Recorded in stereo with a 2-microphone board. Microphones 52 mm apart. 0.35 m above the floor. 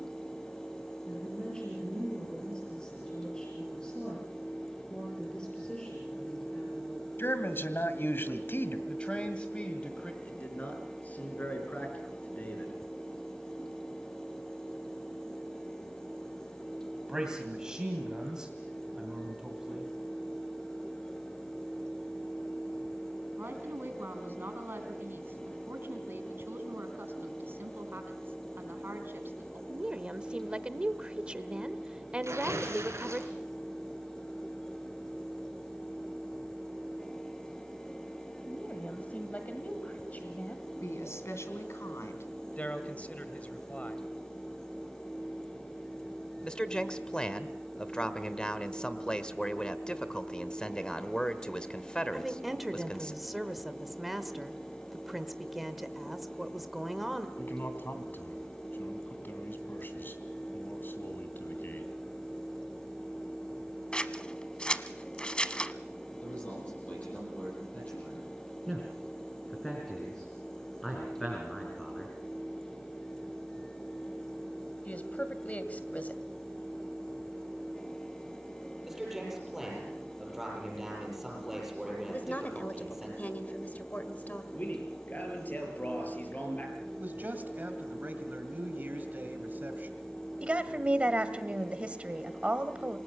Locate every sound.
1.1 s a woman speaking: 20° left (ahead or behind), 7 m
7.2 s a man speaking: 50° left (ahead or behind), 1.9 m
8.9 s a man speaking: 25° left (ahead or behind), 1.6 m
10.2 s a man speaking: 35° left (ahead or behind), 5 m
17.1 s a man speaking: 15° right (ahead or behind), 2.5 m
23.4 s a woman speaking: 45° right (ahead or behind), 3.5 m
29.7 s a woman speaking: 20° right (ahead or behind), 0.8 m
32.2 s tearing paper: 75° right (ahead or behind), 4.5 m
38.5 s a woman speaking: 35° left (ahead or behind), 1.6 m
40.8 s a woman speaking: 70° left (ahead or behind), 2.5 m
42.6 s a man speaking: 30° left (ahead or behind), 2 m
46.4 s a man speaking: 20° left (ahead or behind), 1.2 m
52.1 s a woman speaking: centre (ahead or behind), 1.4 m
57.4 s a man speaking: 45° left (ahead or behind), 3 m
63.9 s scissors: 20° left (ahead or behind), 0.8 m
66.2 s a man speaking: 30° left (ahead or behind), 8.5 m
68.7 s a man speaking: 5° left (ahead or behind), 3.5 m
74.8 s a woman speaking: 30° left (ahead or behind), 2.0 m
78.8 s a man speaking: 5° right (ahead or behind), 8.5 m
82.1 s a woman speaking: 35° left (ahead or behind), 1.7 m
84.5 s a man speaking: 35° left (ahead or behind), 6 m
86.9 s a man speaking: 40° right (ahead or behind), 2 m
90.4 s a woman speaking: 25° right (ahead or behind), 1.5 m